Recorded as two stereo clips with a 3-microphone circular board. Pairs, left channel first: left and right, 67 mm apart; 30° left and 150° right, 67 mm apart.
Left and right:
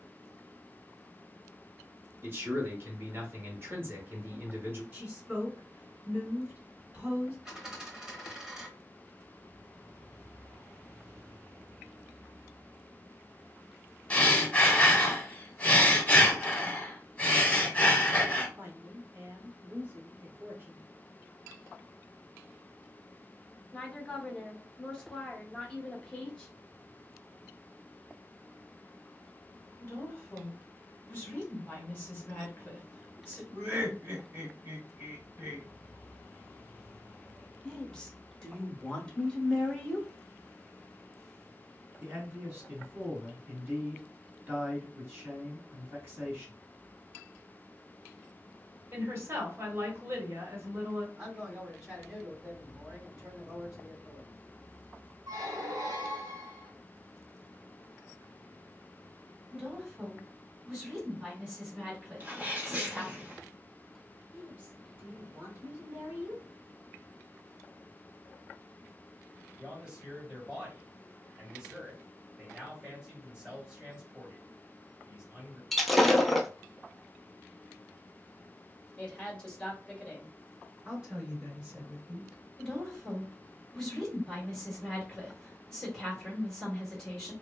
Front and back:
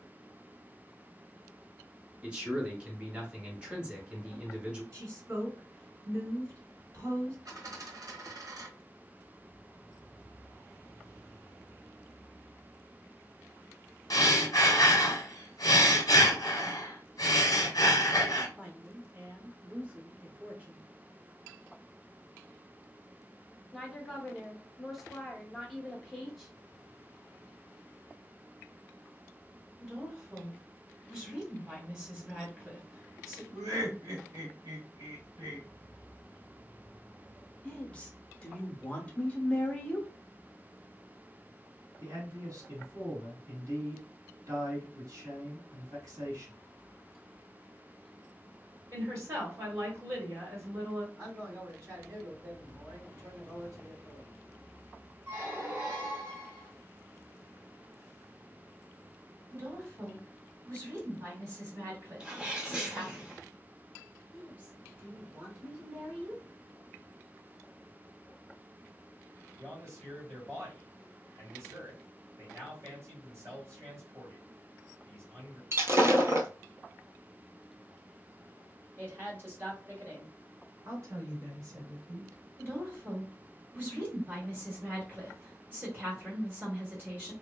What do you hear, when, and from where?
2.2 s a man speaking: 85° right, 1.1 m
4.9 s a woman speaking: 160° right, 2 m
7.5 s a dropped coin: 170° right, 0.8 m
14.1 s breathing: 25° left, 0.8 m
18.6 s a woman speaking: 105° right, 0.9 m
23.7 s a woman speaking: 110° left, 0.9 m
29.8 s a woman speaking: 140° left, 1.5 m
33.5 s laughter: 140° right, 1.4 m
37.6 s a woman speaking: 45° left, 0.8 m
42.0 s a man speaking: 145° right, 1.6 m
48.9 s a woman speaking: 130° right, 1.3 m
51.1 s a man speaking: 155° right, 1.6 m
55.3 s a squeak: 95° right, 1.0 m
59.5 s a woman speaking: 165° right, 2.0 m
62.2 s a sneeze: 90° right, 1.0 m
64.3 s a woman speaking: 105° right, 1.1 m
69.6 s a man speaking: 165° right, 1.9 m
75.7 s breaking glass: straight behind, 0.5 m
79.0 s a woman speaking: 160° left, 1.3 m
80.8 s a woman speaking: 160° right, 2 m
82.6 s a woman speaking: 170° left, 1.7 m